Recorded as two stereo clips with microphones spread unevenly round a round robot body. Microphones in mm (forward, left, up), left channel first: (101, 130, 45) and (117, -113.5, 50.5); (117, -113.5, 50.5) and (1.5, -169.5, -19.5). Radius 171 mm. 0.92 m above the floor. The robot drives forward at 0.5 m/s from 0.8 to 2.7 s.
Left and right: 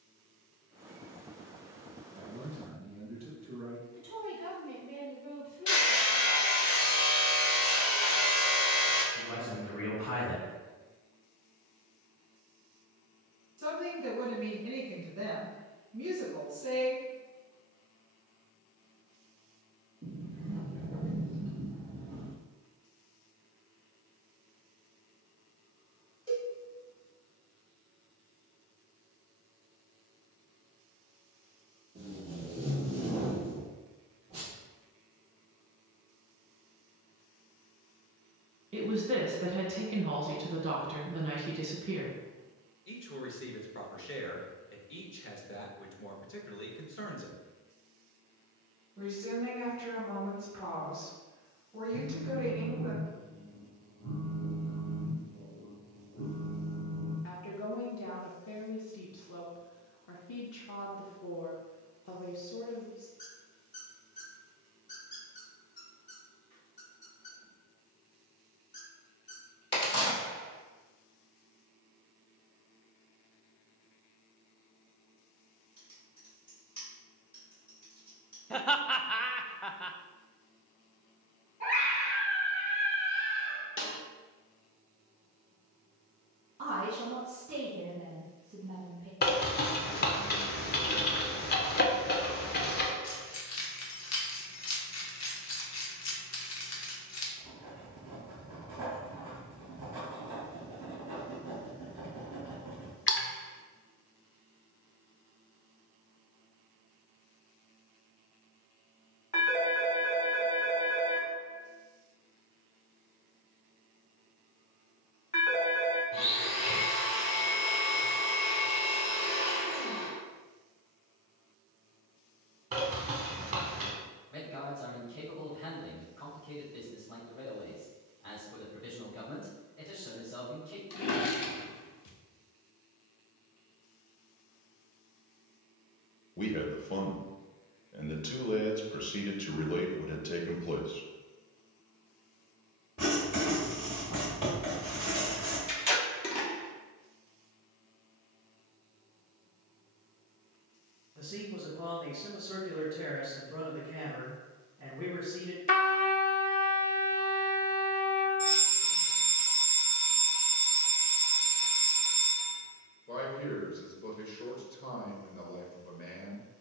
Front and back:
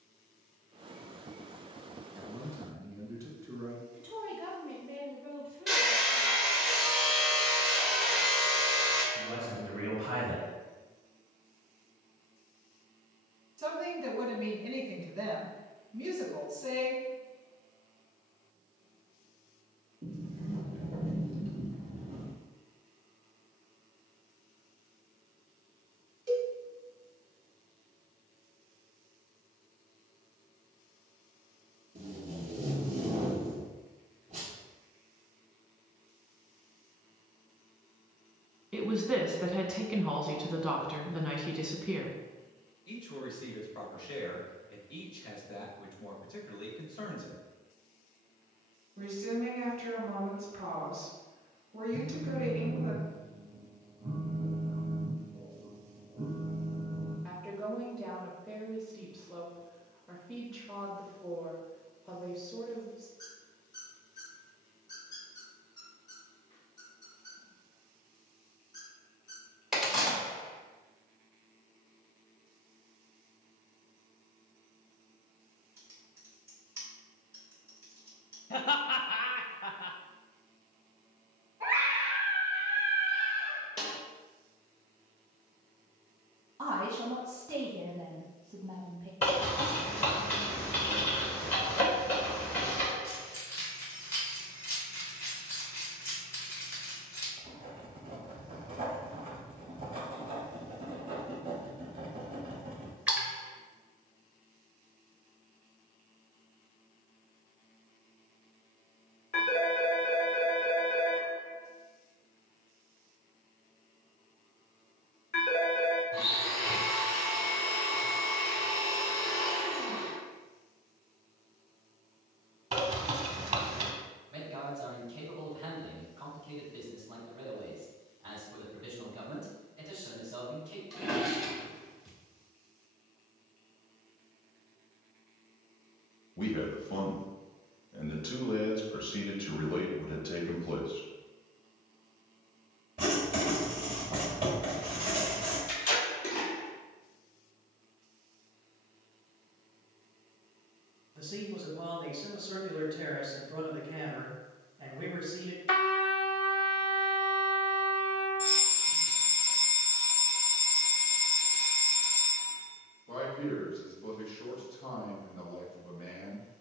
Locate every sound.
2.1 s a man speaking: 140° right, 0.9 m; by 3.8 s 150° right, 1.1 m
3.9 s a woman speaking: 145° left, 1.5 m
5.7 s hammering: 95° left, 0.6 m
9.1 s a man speaking: 170° left, 2.0 m
13.6 s a woman speaking: 160° right, 1.2 m
20.0 s a sliding door: 155° right, 1.5 m
26.3 s a cowbell: 165° left, 0.8 m
31.9 s tape being pulled: 155° right, 1.5 m
38.7 s a woman speaking: 135° right, 0.8 m
42.9 s a man speaking: 55° left, 1.1 m
49.0 s a woman speaking: 160° right, 1.8 m
51.9 s a phone buzzing: 145° left, 0.5 m
57.2 s a woman speaking: 120° left, 0.6 m
63.2 s a squeak: 45° left, 1.8 m
69.7 s a crack: 135° left, 1.5 m
75.8 s typing on a keyboard: 165° left, 1.1 m
78.5 s laughter: 10° left, 0.5 m
81.6 s a scream: 155° left, 1.4 m
83.8 s a snare drum: 125° left, 0.6 m
86.6 s a woman speaking: 145° right, 0.7 m
89.2 s a bird: 90° left, 0.7 m
93.0 s keys jangling: 75° left, 0.9 m
97.4 s writing: 170° right, 0.9 m
103.1 s a splash: 95° left, 0.5 m
109.3 s a phone ringing: 30° left, 2.0 m
116.1 s a blender: 30° left, 0.9 m
122.7 s a bird: 115° right, 0.6 m
124.3 s a man speaking: 170° left, 1.9 m
130.9 s a drawer: 105° left, 0.5 m
136.4 s a man speaking: 45° left, 0.9 m
143.0 s writing: 170° left, 1.7 m
145.7 s tape being pulled: 15° left, 1.9 m
151.2 s a man speaking: 165° right, 1.2 m
155.7 s a trumpet: 45° left, 1.1 m
158.4 s a fire alarm: 165° left, 1.5 m
163.1 s a man speaking: 45° left, 1.3 m